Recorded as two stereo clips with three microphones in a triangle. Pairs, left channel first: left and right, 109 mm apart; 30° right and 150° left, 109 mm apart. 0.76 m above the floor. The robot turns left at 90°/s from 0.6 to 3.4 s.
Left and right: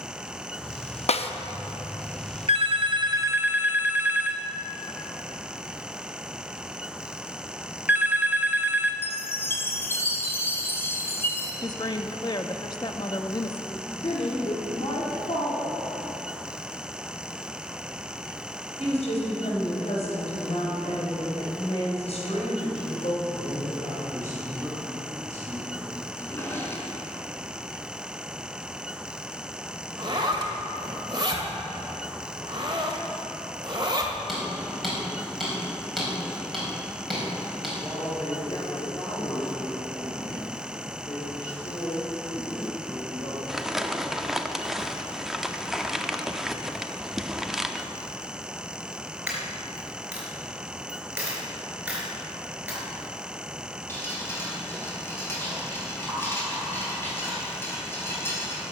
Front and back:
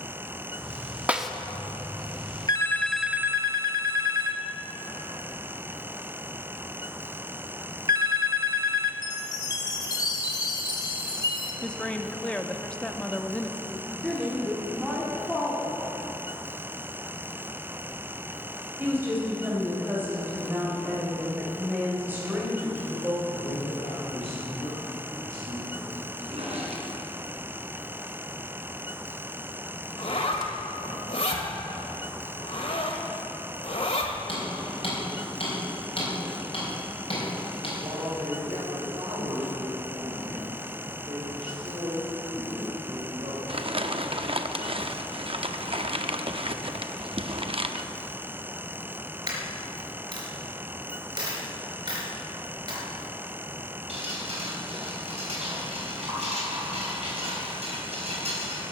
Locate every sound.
1.1 s a snare drum: 75° left, 0.6 m; by 1.3 s 55° left, 0.6 m
2.5 s a phone ringing: 80° right, 0.7 m; by 8.9 s 160° right, 0.7 m
9.0 s a chime: 25° left, 1.4 m
11.6 s a woman speaking: 50° left, 0.6 m
13.7 s a woman speaking: 60° left, 1.9 m
18.8 s a woman speaking: 80° left, 3.5 m
23.2 s a man speaking: 30° right, 2.5 m
26.2 s a drawer: 160° left, 2.5 m
30.0 s a zipper: 40° right, 1.7 m
34.3 s hammering: straight ahead, 4.5 m
37.8 s a man speaking: 140° left, 4 m
43.5 s crumpling: 175° right, 0.6 m
49.3 s a dropped coin: 170° right, 4 m
53.9 s dripping: 160° left, 4 m